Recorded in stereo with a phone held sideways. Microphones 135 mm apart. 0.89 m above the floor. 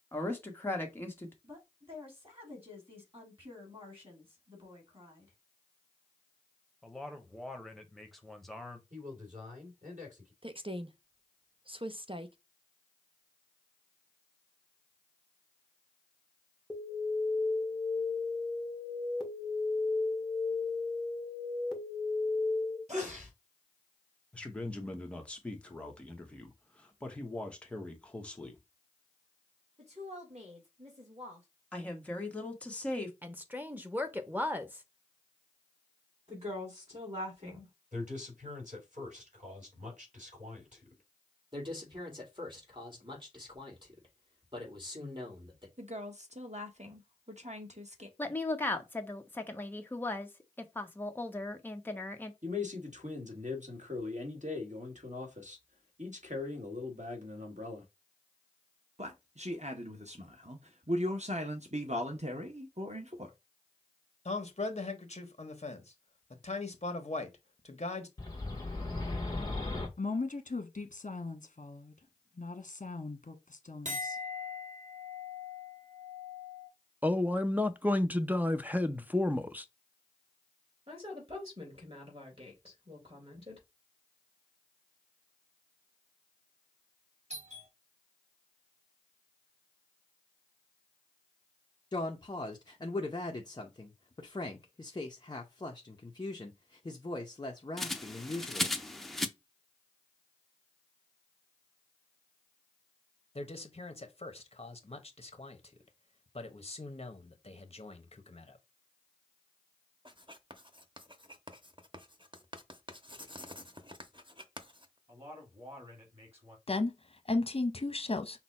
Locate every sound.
0.1 s a man speaking: 15° left (ahead or behind), 1.2 m
1.4 s a woman speaking: 45° right (ahead or behind), 2.5 m
6.8 s a man speaking: centre (ahead or behind), 0.9 m
8.9 s a man speaking: 70° right (ahead or behind), 2.5 m
10.4 s a woman speaking: 40° right (ahead or behind), 0.6 m
16.7 s an alarm: centre (ahead or behind), 1.6 m
22.9 s a sneeze: 60° right (ahead or behind), 4 m
24.3 s a man speaking: 10° left (ahead or behind), 1.0 m
29.8 s a woman speaking: 50° right (ahead or behind), 1.6 m
31.7 s a woman speaking: 10° left (ahead or behind), 1.2 m
33.2 s a woman speaking: 15° right (ahead or behind), 0.7 m
36.3 s a woman speaking: 50° right (ahead or behind), 3 m
37.9 s a man speaking: 65° right (ahead or behind), 3 m
41.5 s a man speaking: 40° right (ahead or behind), 3.5 m
45.8 s a woman speaking: 60° right (ahead or behind), 1.1 m
48.2 s a woman speaking: 15° left (ahead or behind), 0.8 m
52.4 s a man speaking: 65° right (ahead or behind), 1.5 m
59.0 s a man speaking: 55° right (ahead or behind), 0.7 m
64.2 s a man speaking: 55° left (ahead or behind), 1.1 m
68.2 s a bird: 30° left (ahead or behind), 1.2 m
70.0 s a woman speaking: 70° left (ahead or behind), 1.1 m
73.8 s a clink: 70° right (ahead or behind), 0.8 m
77.0 s a man speaking: 10° right (ahead or behind), 0.5 m
80.9 s a woman speaking: 45° right (ahead or behind), 3.5 m
87.3 s a doorbell: 60° right (ahead or behind), 2.5 m
91.9 s a woman speaking: 35° left (ahead or behind), 0.7 m
97.8 s a bird: 5° left (ahead or behind), 0.6 m
103.3 s a man speaking: 50° left (ahead or behind), 0.9 m
110.0 s writing: 35° right (ahead or behind), 0.7 m
115.1 s a man speaking: 50° right (ahead or behind), 2.5 m
116.7 s a woman speaking: 45° left (ahead or behind), 0.6 m